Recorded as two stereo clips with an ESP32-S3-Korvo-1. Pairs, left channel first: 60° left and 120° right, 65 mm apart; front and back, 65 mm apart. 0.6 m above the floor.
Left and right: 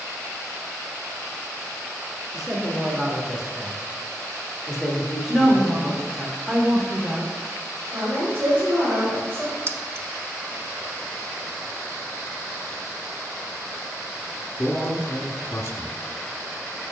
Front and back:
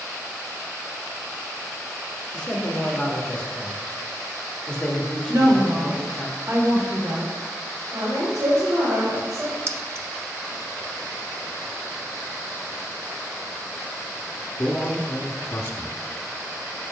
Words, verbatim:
Is there any more about it? Is there any future? No, no, I won't do that. I'll enter tomorrow, Betsy. Go on and trust me.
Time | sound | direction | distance
2.3 | a man speaking | 50° right | 1.2 m
5.3 | a woman speaking | 155° left | 1.5 m
7.9 | a woman speaking | 170° right | 2.5 m
9.7 | keys jangling | 155° right | 0.6 m
14.6 | a man speaking | 40° left | 1.0 m